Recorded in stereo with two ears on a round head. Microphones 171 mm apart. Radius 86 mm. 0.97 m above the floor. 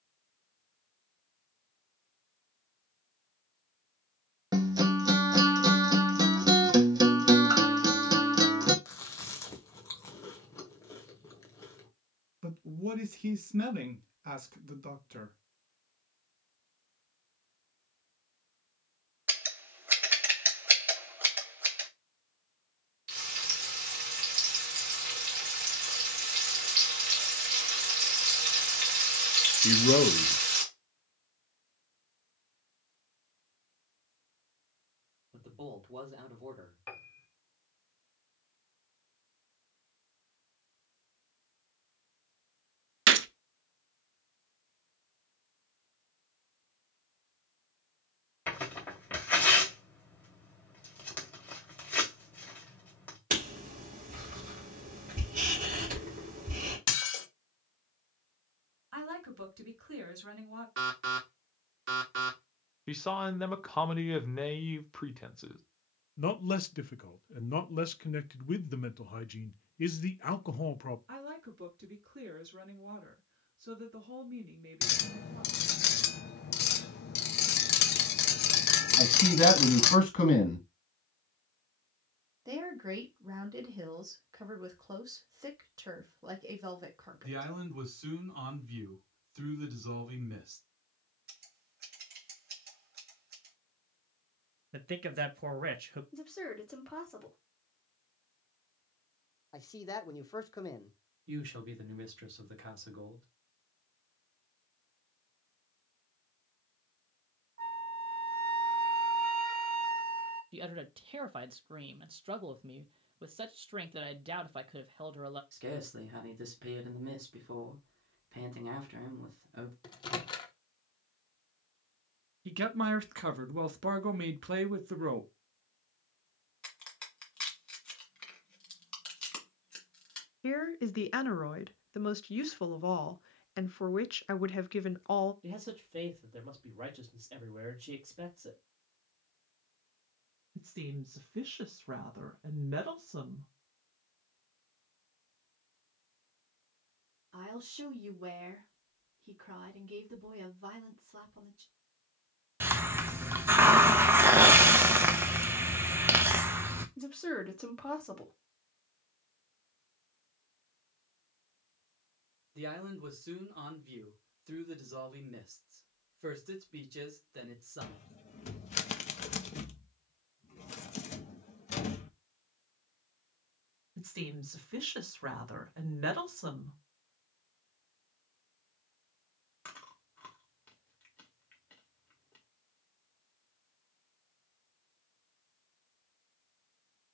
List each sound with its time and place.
4.5 s a guitar: 20° right (ahead or behind), 0.9 m
8.8 s chewing: 15° left (ahead or behind), 1.5 m
12.4 s a man speaking: 45° right (ahead or behind), 1.6 m
19.3 s scissors: 10° right (ahead or behind), 0.7 m
23.1 s frying: 45° right (ahead or behind), 3 m
29.6 s a man speaking: 45° left (ahead or behind), 0.9 m
35.3 s a man speaking: 30° right (ahead or behind), 3 m
36.9 s a piano: 10° left (ahead or behind), 0.9 m
43.1 s a gunshot: 65° right (ahead or behind), 0.5 m
48.5 s tearing paper: 10° left (ahead or behind), 1.9 m
53.3 s writing: 45° right (ahead or behind), 3 m
56.9 s dishes clattering: 65° left (ahead or behind), 0.8 m
58.9 s a woman speaking: 85° right, 2.5 m
60.8 s an alarm: 65° right (ahead or behind), 2.5 m
62.9 s a man speaking: 5° left (ahead or behind), 0.8 m
66.2 s a man speaking: 45° left (ahead or behind), 0.7 m
71.1 s a woman speaking: 60° right (ahead or behind), 3 m
74.8 s a clink: 55° left (ahead or behind), 0.6 m
79.0 s a man speaking: 40° left (ahead or behind), 1.8 m
82.5 s a woman speaking: 20° right (ahead or behind), 1.6 m
87.2 s a man speaking: 85° right, 2.5 m
91.3 s scissors: 50° right (ahead or behind), 1.5 m
94.7 s a man speaking: 50° right (ahead or behind), 0.7 m
96.1 s a woman speaking: 5° left (ahead or behind), 2 m
99.5 s a man speaking: 20° left (ahead or behind), 0.8 m
101.3 s a man speaking: 65° right (ahead or behind), 2.0 m
107.6 s a flute: 50° right (ahead or behind), 0.8 m
110.5 s a man speaking: 25° right (ahead or behind), 0.6 m
115.5 s a man speaking: 60° right (ahead or behind), 2 m
119.8 s a microwave: 25° left (ahead or behind), 0.8 m
122.5 s a man speaking: 65° right (ahead or behind), 0.9 m
126.6 s a crack: 5° left (ahead or behind), 1.8 m
130.4 s a woman speaking: 70° left (ahead or behind), 0.6 m
135.4 s a man speaking: 35° right (ahead or behind), 2.5 m
140.6 s a woman speaking: 60° right (ahead or behind), 0.8 m
147.3 s a woman speaking: 75° right (ahead or behind), 1.9 m
152.6 s a hiss: 10° right (ahead or behind), 0.6 m
157.0 s a woman speaking: 5° left (ahead or behind), 1.6 m
162.6 s a man speaking: 55° right (ahead or behind), 2.5 m
167.8 s a cupboard door: 35° left (ahead or behind), 0.6 m
174.0 s a woman speaking: 70° right (ahead or behind), 1.6 m
179.7 s chewing: 10° left (ahead or behind), 1.9 m